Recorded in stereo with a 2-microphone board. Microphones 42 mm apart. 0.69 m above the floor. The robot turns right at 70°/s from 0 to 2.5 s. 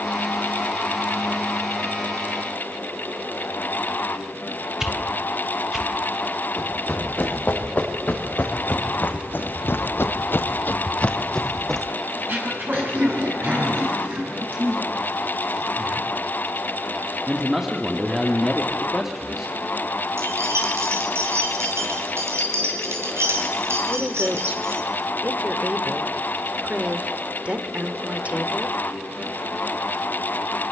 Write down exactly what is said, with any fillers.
And he must have wondered how you never put the questions. Little goat, if you're able, pray, deck out my table.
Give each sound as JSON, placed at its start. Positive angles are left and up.
{"t": 4.8, "sound": "a whoosh", "side_deg": -10, "distance_m": 3.0}
{"t": 6.5, "sound": "running footsteps", "side_deg": 25, "distance_m": 6.0}
{"t": 12.2, "sound": "throat clearing", "side_deg": -45, "distance_m": 5.5}
{"t": 17.3, "sound": "a man speaking", "side_deg": -10, "distance_m": 1.8}
{"t": 20.2, "sound": "keys jangling", "side_deg": -80, "distance_m": 4.5}
{"t": 23.9, "sound": "a woman speaking", "side_deg": -35, "distance_m": 1.8}